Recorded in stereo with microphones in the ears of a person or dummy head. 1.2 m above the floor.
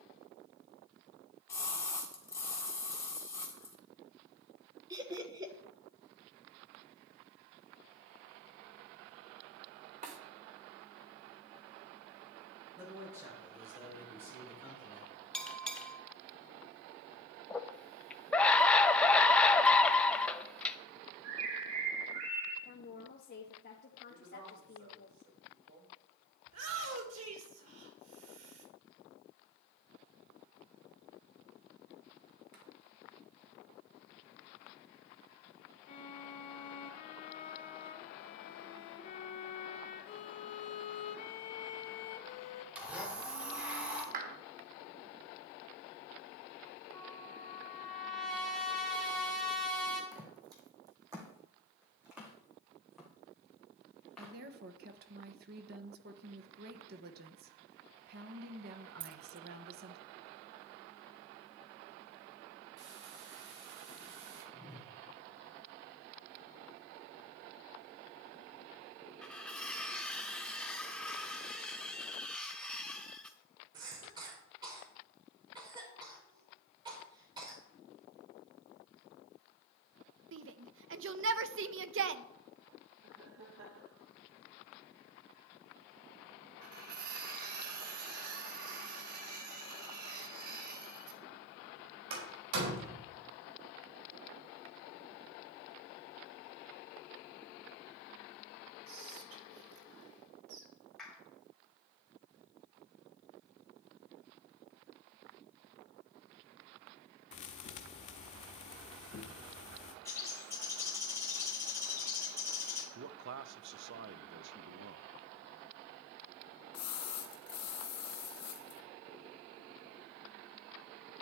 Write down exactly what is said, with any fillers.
The Whitechapel is that we receive the continent. Found normal, safe, effective contraceptive vehicles. Oh, jeez! Kept my three guns working with great diligence, pounding down ice around us and leaving, and you'll never see me again! What class of society does he belong?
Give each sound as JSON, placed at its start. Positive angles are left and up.
{"t": 1.5, "sound": "a splash", "side_deg": 20, "distance_m": 2.0}
{"t": 4.9, "sound": "laughter", "side_deg": -20, "distance_m": 1.4}
{"t": 10.0, "sound": "a snare drum", "side_deg": -40, "distance_m": 1.2}
{"t": 12.8, "sound": "a man speaking", "side_deg": -10, "distance_m": 3.5}
{"t": 15.3, "sound": "a bell", "side_deg": 5, "distance_m": 0.8}
{"t": 17.5, "sound": "a scream", "side_deg": 15, "distance_m": 1.0}
{"t": 21.2, "sound": "a bird", "side_deg": -75, "distance_m": 4.0}
{"t": 22.6, "sound": "a woman speaking", "side_deg": 55, "distance_m": 1.9}
{"t": 24.1, "sound": "a woman speaking", "side_deg": -75, "distance_m": 7.0}
{"t": 26.5, "sound": "a shout", "side_deg": -80, "distance_m": 3.5}
{"t": 32.5, "sound": "chopping", "side_deg": -50, "distance_m": 3.0}
{"t": 35.9, "sound": "a violin", "side_deg": 45, "distance_m": 1.0}
{"t": 42.8, "sound": "a blender", "side_deg": -5, "distance_m": 3.0}
{"t": 44.1, "sound": "a clap", "side_deg": -50, "distance_m": 1.2}
{"t": 46.9, "sound": "a trumpet", "side_deg": 5, "distance_m": 3.0}
{"t": 50.1, "sound": "footsteps", "side_deg": -30, "distance_m": 2.0}
{"t": 54.2, "sound": "a woman speaking", "side_deg": -55, "distance_m": 1.1}
{"t": 59.0, "sound": "keys jangling", "side_deg": -30, "distance_m": 0.6}
{"t": 62.8, "sound": "frying", "side_deg": -60, "distance_m": 6.5}
{"t": 64.5, "sound": "a whoosh", "side_deg": 0, "distance_m": 4.5}
{"t": 69.2, "sound": "cutlery clinking", "side_deg": 0, "distance_m": 0.7}
{"t": 73.7, "sound": "a cough", "side_deg": -25, "distance_m": 5.0}
{"t": 80.3, "sound": "a shout", "side_deg": -60, "distance_m": 0.6}
{"t": 83.0, "sound": "laughter", "side_deg": -65, "distance_m": 2.5}
{"t": 86.6, "sound": "cutlery clinking", "side_deg": -55, "distance_m": 1.4}
{"t": 92.1, "sound": "a door slam", "side_deg": -80, "distance_m": 4.5}
{"t": 98.9, "sound": "whispering", "side_deg": -80, "distance_m": 2.5}
{"t": 101.0, "sound": "a clap", "side_deg": 5, "distance_m": 4.5}
{"t": 107.3, "sound": "a thud", "side_deg": 35, "distance_m": 0.8}
{"t": 110.0, "sound": "a bird", "side_deg": 20, "distance_m": 2.5}
{"t": 113.0, "sound": "a man speaking", "side_deg": -70, "distance_m": 0.6}
{"t": 116.7, "sound": "a splash", "side_deg": 45, "distance_m": 1.9}